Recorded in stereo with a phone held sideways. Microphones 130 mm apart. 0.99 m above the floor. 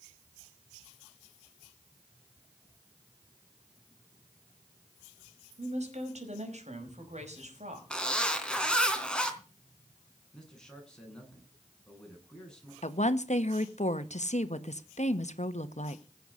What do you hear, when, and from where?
5.6 s a woman speaking: 60° right (ahead or behind), 5.5 m
7.9 s a zipper: 5° left (ahead or behind), 3 m
10.3 s a man speaking: 5° left (ahead or behind), 8.5 m
12.8 s a woman speaking: 60° left (ahead or behind), 1.3 m